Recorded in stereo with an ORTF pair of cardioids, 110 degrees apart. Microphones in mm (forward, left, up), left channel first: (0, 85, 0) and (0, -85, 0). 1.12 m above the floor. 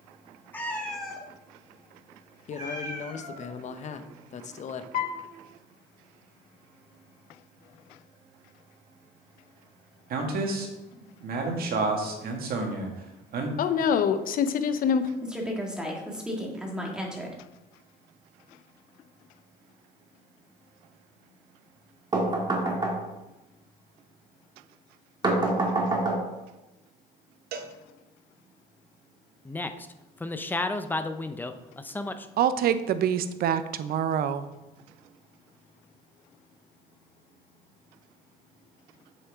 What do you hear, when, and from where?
0.5 s a cat meowing: 10° left, 1.5 m; by 3.5 s 30° right, 2.5 m
2.5 s a man speaking: 45° left, 0.8 m
4.9 s a piano: 55° left, 1.0 m
10.1 s a man speaking: 65° right, 1.8 m
13.6 s a woman speaking: 55° left, 0.8 m
15.2 s a woman speaking: 5° right, 2.0 m
22.1 s knocking: 25° right, 1.7 m
27.5 s a cowbell: 65° right, 0.9 m
29.4 s a man speaking: 10° left, 0.5 m
32.4 s a woman speaking: 60° right, 0.6 m